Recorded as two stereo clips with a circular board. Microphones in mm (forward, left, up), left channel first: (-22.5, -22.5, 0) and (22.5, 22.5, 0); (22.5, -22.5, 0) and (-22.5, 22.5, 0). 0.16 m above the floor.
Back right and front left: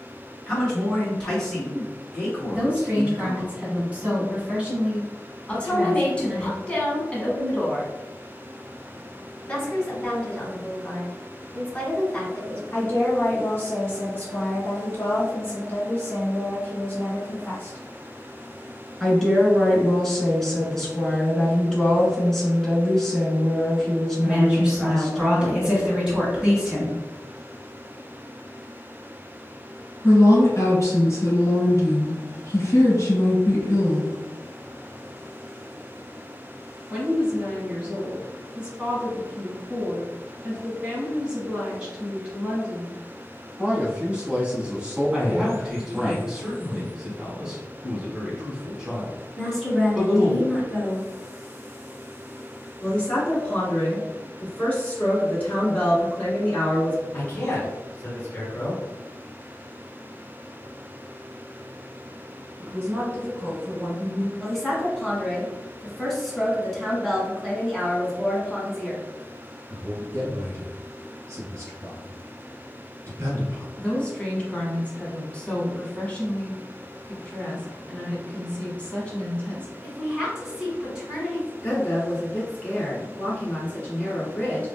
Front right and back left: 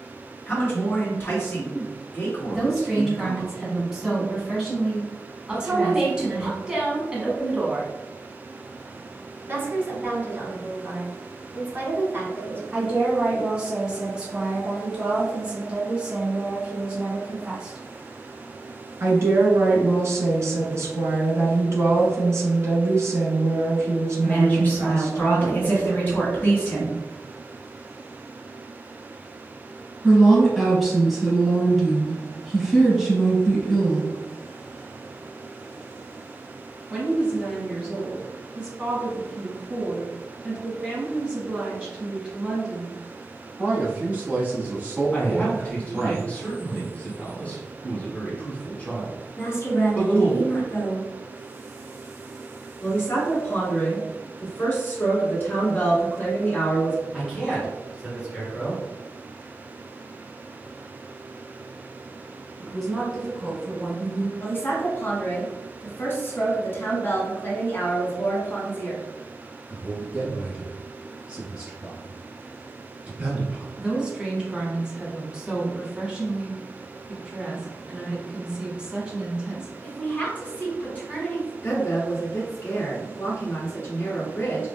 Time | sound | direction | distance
0.5 | a man speaking | 65° right | 1.8 m
2.5 | a woman speaking | 60° left | 1.6 m
5.5 | a woman speaking | 175° right | 1.0 m
9.5 | a woman speaking | 155° left | 1.2 m
12.7 | a woman speaking | 165° right | 1.7 m
19.0 | a woman speaking | 135° left | 1.9 m
24.2 | a woman speaking | 25° right | 1.8 m
30.0 | a woman speaking | 130° right | 1.5 m
36.9 | a woman speaking | 90° left | 1.3 m
43.6 | a man speaking | 100° left | 1.1 m
45.1 | a man speaking | 20° right | 1.2 m
49.4 | a woman speaking | 55° right | 1.8 m
52.8 | a woman speaking | 80° right | 1.9 m
57.1 | a man speaking | 125° right | 1.4 m
62.6 | a woman speaking | 45° left | 1.4 m
64.4 | a woman speaking | 50° right | 1.1 m
69.7 | a man speaking | 70° left | 1.9 m
73.8 | a woman speaking | 170° right | 1.0 m
79.8 | a woman speaking | 25° right | 1.6 m
81.6 | a woman speaking | 85° right | 1.6 m